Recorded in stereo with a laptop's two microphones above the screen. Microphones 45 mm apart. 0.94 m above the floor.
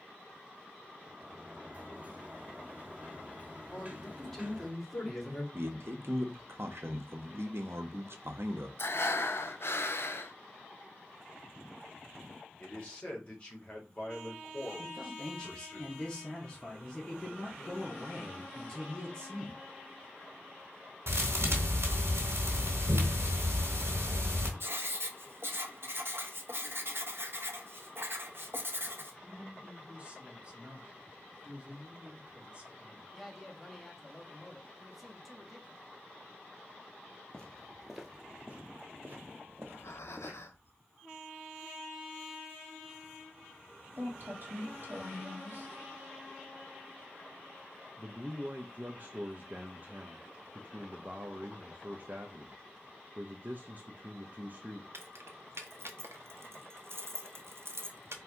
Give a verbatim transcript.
On April tenth and thirtieth, Airbnb take caution of leaving our boots behind us. It is said that you had violent quarrels. He felt anxious and dissatisfied, as if he could not go away until he had seen. The idea of running after a locomotive would seem too ridiculous. Don't touch me till I'm yours. The Blue Light drugstore is downtown, between the Bowery and First Avenue, where the distance between the two streets.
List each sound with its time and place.
1.0 s a sliding door: 30° right (ahead or behind), 0.6 m
3.7 s a man speaking: 5° left (ahead or behind), 3 m
5.5 s a man speaking: 65° right (ahead or behind), 0.7 m
8.8 s breathing: 60° left (ahead or behind), 0.6 m
12.6 s a man speaking: 25° left (ahead or behind), 2.5 m
14.8 s a man speaking: 20° left (ahead or behind), 1.2 m
21.1 s a thud: 65° right (ahead or behind), 1.7 m
24.6 s writing: 60° right (ahead or behind), 0.8 m
29.2 s a man speaking: 25° right (ahead or behind), 1.6 m
33.1 s a man speaking: centre (ahead or behind), 1.5 m
37.3 s footsteps: 20° left (ahead or behind), 1.0 m; by 40.4 s 60° right (ahead or behind), 1.7 m
39.5 s breathing: 70° left (ahead or behind), 0.5 m
44.0 s a woman speaking: 45° right (ahead or behind), 1.7 m
48.0 s a man speaking: 40° right (ahead or behind), 0.6 m
54.9 s keys jangling: 65° right (ahead or behind), 0.7 m